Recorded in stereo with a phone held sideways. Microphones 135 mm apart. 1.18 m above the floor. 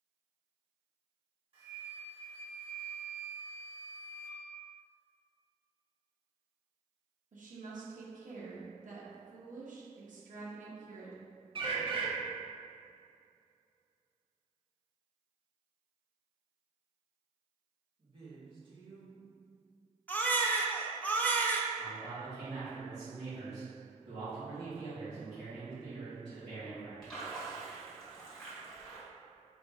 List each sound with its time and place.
1.5 s a flute: 50° right (ahead or behind), 1.6 m
7.3 s a woman speaking: 80° right, 1.2 m
11.6 s a bird: 40° right (ahead or behind), 0.7 m
18.0 s a woman speaking: 40° right (ahead or behind), 2.0 m
20.1 s a baby crying: 15° left (ahead or behind), 0.5 m
21.8 s a man speaking: 60° right (ahead or behind), 1.8 m
27.0 s a splash: 5° left (ahead or behind), 1.7 m